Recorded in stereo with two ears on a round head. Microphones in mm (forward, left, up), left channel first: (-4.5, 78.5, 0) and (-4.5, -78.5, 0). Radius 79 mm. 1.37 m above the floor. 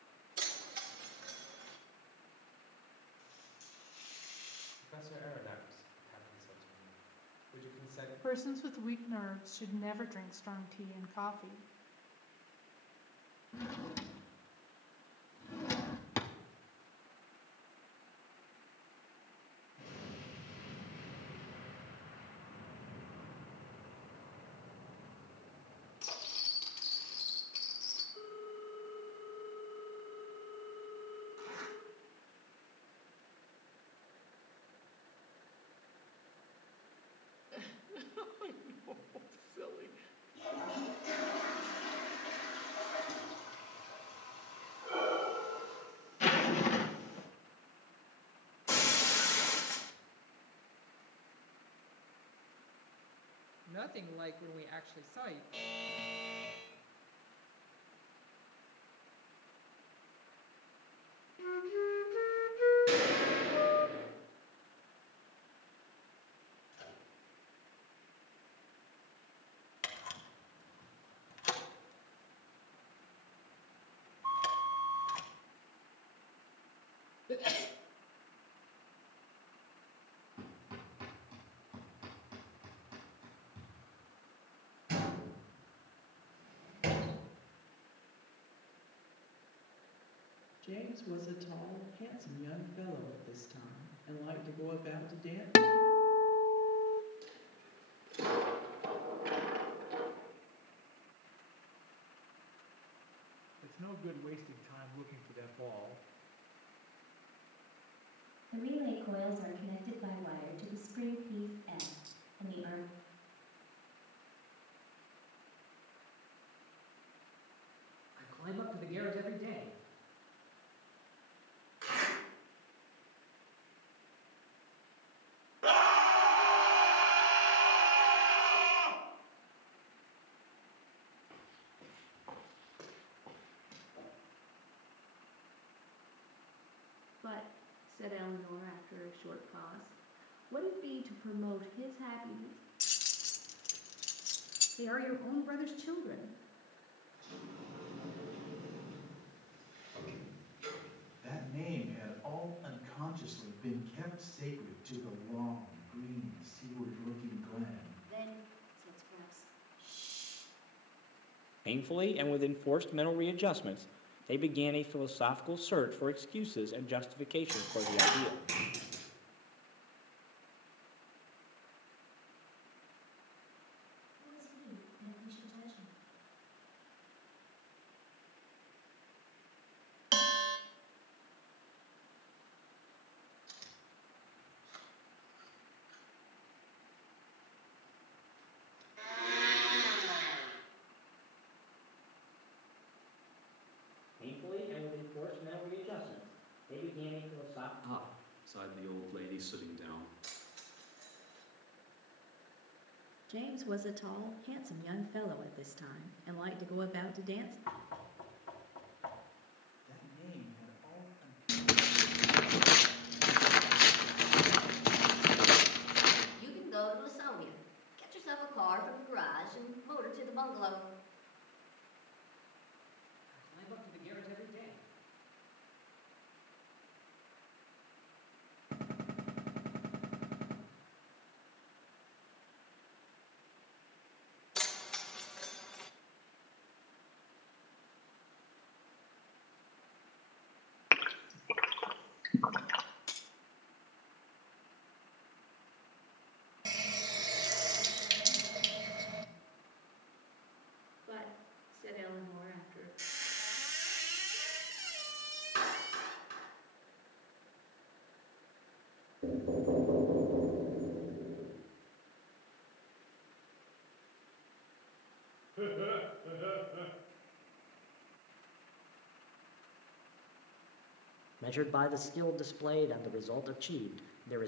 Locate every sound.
0.4 s keys jangling: 55° right (ahead or behind), 1.8 m; by 1.8 s 75° right (ahead or behind), 1.8 m
3.2 s a running tap: 45° left (ahead or behind), 8.5 m
4.8 s a man speaking: 30° left (ahead or behind), 4.5 m
8.2 s a woman speaking: 20° left (ahead or behind), 0.9 m
13.5 s a drawer: 15° left (ahead or behind), 0.8 m
19.8 s an explosion: 55° left (ahead or behind), 8 m
26.0 s cutlery clinking: 35° left (ahead or behind), 2 m
28.1 s a ringtone: 60° left (ahead or behind), 5 m
31.4 s a zipper: 20° right (ahead or behind), 2.5 m
37.5 s a giggle: 10° right (ahead or behind), 1.3 m
40.4 s a toilet flushing: 40° left (ahead or behind), 7 m
44.8 s breathing: 20° right (ahead or behind), 3.5 m
46.2 s a zipper: 45° left (ahead or behind), 1.3 m
48.7 s breaking glass: 20° left (ahead or behind), 1.0 m
53.7 s a woman speaking: 70° right (ahead or behind), 1.1 m
55.5 s a buzzer: 5° right (ahead or behind), 1.4 m
61.4 s a flute: 55° left (ahead or behind), 0.7 m
62.9 s a gunshot: 60° right (ahead or behind), 7 m
66.7 s a microwave: 85° left, 6.5 m
69.8 s a camera shutter: 45° left (ahead or behind), 1.3 m
74.2 s a flute: 20° right (ahead or behind), 0.5 m
77.3 s a sneeze: 50° left (ahead or behind), 1.9 m
80.4 s hammering: 30° right (ahead or behind), 9 m
84.9 s a door slam: 70° right (ahead or behind), 5.5 m
90.6 s a woman speaking: 50° left (ahead or behind), 4 m
95.5 s a guitar: 45° left (ahead or behind), 0.6 m
97.2 s a dropped coin: 60° right (ahead or behind), 4 m
103.6 s a man speaking: 85° right, 0.9 m
108.5 s a woman speaking: 70° right (ahead or behind), 9 m
111.8 s a dropped coin: 30° right (ahead or behind), 1.4 m
118.2 s a man speaking: 60° right (ahead or behind), 1.7 m
121.8 s a zipper: 85° right, 5 m
125.6 s a scream: 80° right, 1.5 m
131.3 s footsteps: 15° right (ahead or behind), 7.5 m; by 133.8 s 35° right (ahead or behind), 6 m
133.9 s a whoosh: 50° left (ahead or behind), 7.5 m
137.2 s a woman speaking: 75° right (ahead or behind), 1.5 m
142.8 s keys jangling: 80° left, 0.9 m
144.8 s a woman speaking: 75° left (ahead or behind), 1.3 m
147.1 s a sliding door: 50° right (ahead or behind), 8 m
151.2 s a man speaking: 5° right (ahead or behind), 9.5 m
158.1 s a woman speaking: 75° right (ahead or behind), 3 m
159.8 s a hiss: 60° right (ahead or behind), 3 m
161.7 s a man speaking: 30° left (ahead or behind), 0.6 m
167.5 s a dropped coin: 40° right (ahead or behind), 4 m
174.2 s a woman speaking: 80° right, 8.5 m
180.1 s a bell: 75° right (ahead or behind), 1.8 m
183.5 s chewing: 55° right (ahead or behind), 3 m
189.0 s a blender: 50° right (ahead or behind), 3.5 m
194.2 s a man speaking: 10° left (ahead or behind), 4 m
197.8 s a man speaking: 70° right (ahead or behind), 1.8 m
200.2 s keys jangling: 70° right (ahead or behind), 2.5 m
203.3 s a woman speaking: 75° right (ahead or behind), 1.4 m
207.7 s knocking: 80° left, 1.9 m
209.9 s a man speaking: 80° left, 2 m
211.5 s tearing paper: 55° left (ahead or behind), 0.7 m
216.4 s a woman speaking: 65° left (ahead or behind), 3.5 m
223.3 s a man speaking: 75° left (ahead or behind), 5.5 m
228.7 s a gunshot: 50° right (ahead or behind), 0.7 m
234.6 s keys jangling: 5° left (ahead or behind), 0.8 m
240.9 s a gasp: 15° left (ahead or behind), 0.8 m
243.1 s keys jangling: 20° left (ahead or behind), 0.6 m
246.7 s a running tap: 25° right (ahead or behind), 0.7 m
251.1 s a woman speaking: 65° right (ahead or behind), 4.5 m
253.0 s a squeak: 20° right (ahead or behind), 1.2 m
255.6 s a clap: 70° right (ahead or behind), 5 m
259.2 s knocking: 85° right, 3 m
265.6 s laughter: 55° right (ahead or behind), 4.5 m
271.4 s a man speaking: 70° left (ahead or behind), 1.1 m